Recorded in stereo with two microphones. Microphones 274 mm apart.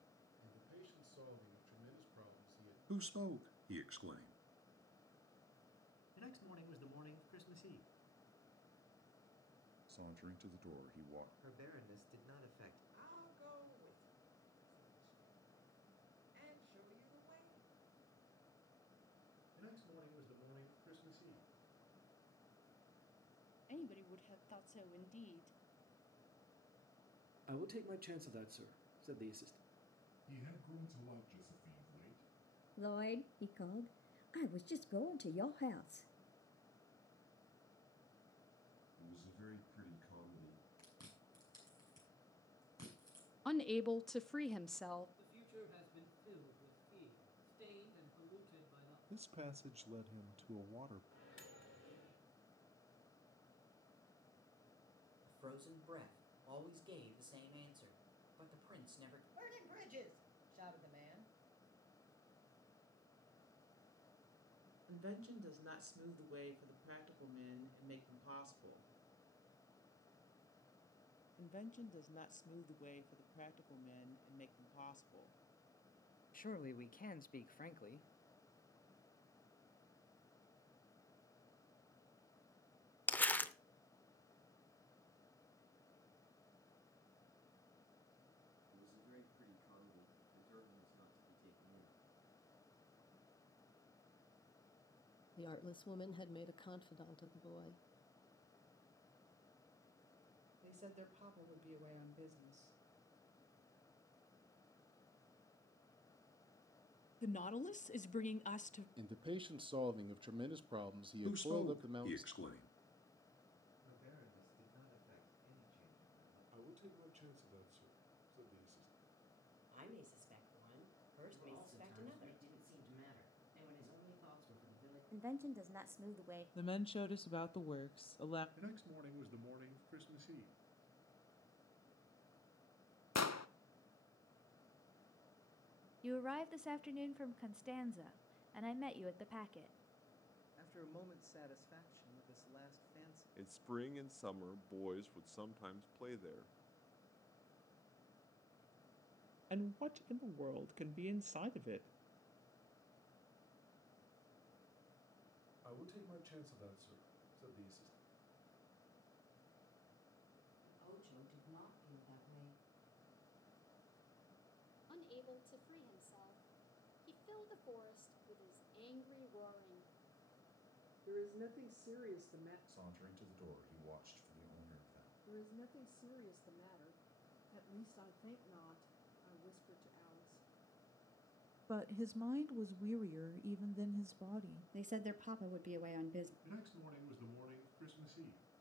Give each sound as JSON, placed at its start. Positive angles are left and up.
{"t": 0.4, "sound": "a man speaking", "side_deg": -60, "distance_m": 3.5}
{"t": 2.9, "sound": "a man speaking", "side_deg": -50, "distance_m": 1.0}
{"t": 6.2, "sound": "a man speaking", "side_deg": 70, "distance_m": 1.6}
{"t": 9.9, "sound": "a man speaking", "side_deg": -35, "distance_m": 0.8}
{"t": 11.4, "sound": "a man speaking", "side_deg": -70, "distance_m": 1.9}
{"t": 12.9, "sound": "a woman speaking", "side_deg": -40, "distance_m": 3.0}
{"t": 19.6, "sound": "a man speaking", "side_deg": -60, "distance_m": 8.0}
{"t": 23.7, "sound": "a woman speaking", "side_deg": 25, "distance_m": 0.9}
{"t": 27.5, "sound": "a man speaking", "side_deg": -35, "distance_m": 1.4}
{"t": 30.3, "sound": "a man speaking", "side_deg": 35, "distance_m": 6.0}
{"t": 32.8, "sound": "a woman speaking", "side_deg": 40, "distance_m": 0.6}
{"t": 39.0, "sound": "a man speaking", "side_deg": 45, "distance_m": 3.5}
{"t": 40.8, "sound": "chewing", "side_deg": -70, "distance_m": 6.5}
{"t": 43.5, "sound": "a woman speaking", "side_deg": 0, "distance_m": 0.6}
{"t": 45.2, "sound": "a man speaking", "side_deg": -5, "distance_m": 6.5}
{"t": 49.1, "sound": "a man speaking", "side_deg": -25, "distance_m": 0.8}
{"t": 51.1, "sound": "a microwave", "side_deg": 50, "distance_m": 2.5}
{"t": 55.3, "sound": "a man speaking", "side_deg": -15, "distance_m": 3.5}
{"t": 59.4, "sound": "a man speaking", "side_deg": -30, "distance_m": 3.0}
{"t": 64.9, "sound": "a woman speaking", "side_deg": -55, "distance_m": 2.5}
{"t": 71.4, "sound": "a woman speaking", "side_deg": 30, "distance_m": 0.7}
{"t": 76.3, "sound": "a man speaking", "side_deg": 30, "distance_m": 0.6}
{"t": 83.1, "sound": "crumpling", "side_deg": 5, "distance_m": 0.7}
{"t": 88.7, "sound": "a man speaking", "side_deg": -50, "distance_m": 7.0}
{"t": 95.4, "sound": "a woman speaking", "side_deg": 20, "distance_m": 0.7}
{"t": 100.6, "sound": "a woman speaking", "side_deg": -25, "distance_m": 3.0}
{"t": 107.2, "sound": "a woman speaking", "side_deg": 30, "distance_m": 0.7}
{"t": 109.0, "sound": "a man speaking", "side_deg": -20, "distance_m": 0.7}
{"t": 111.2, "sound": "a man speaking", "side_deg": 45, "distance_m": 1.7}
{"t": 113.8, "sound": "a man speaking", "side_deg": -25, "distance_m": 6.0}
{"t": 116.5, "sound": "a man speaking", "side_deg": -25, "distance_m": 2.5}
{"t": 119.7, "sound": "a woman speaking", "side_deg": -25, "distance_m": 3.0}
{"t": 121.3, "sound": "a man speaking", "side_deg": -35, "distance_m": 6.0}
{"t": 125.1, "sound": "a woman speaking", "side_deg": -10, "distance_m": 0.9}
{"t": 126.5, "sound": "a woman speaking", "side_deg": 20, "distance_m": 0.6}
{"t": 128.6, "sound": "a man speaking", "side_deg": -45, "distance_m": 1.5}
{"t": 133.2, "sound": "an explosion", "side_deg": 70, "distance_m": 0.7}
{"t": 136.0, "sound": "a woman speaking", "side_deg": -5, "distance_m": 0.6}
{"t": 140.6, "sound": "a man speaking", "side_deg": 10, "distance_m": 1.1}
{"t": 143.4, "sound": "a man speaking", "side_deg": 0, "distance_m": 0.5}
{"t": 149.5, "sound": "a woman speaking", "side_deg": -25, "distance_m": 0.6}
{"t": 155.6, "sound": "a man speaking", "side_deg": -15, "distance_m": 3.5}
{"t": 160.6, "sound": "a woman speaking", "side_deg": 30, "distance_m": 6.5}
{"t": 164.9, "sound": "a woman speaking", "side_deg": 20, "distance_m": 1.6}
{"t": 171.1, "sound": "a woman speaking", "side_deg": -40, "distance_m": 1.4}
{"t": 172.7, "sound": "a man speaking", "side_deg": -35, "distance_m": 3.0}
{"t": 175.3, "sound": "a woman speaking", "side_deg": 15, "distance_m": 0.9}
{"t": 181.7, "sound": "a woman speaking", "side_deg": -10, "distance_m": 0.7}
{"t": 184.7, "sound": "a woman speaking", "side_deg": -25, "distance_m": 1.0}
{"t": 186.4, "sound": "a man speaking", "side_deg": -85, "distance_m": 4.5}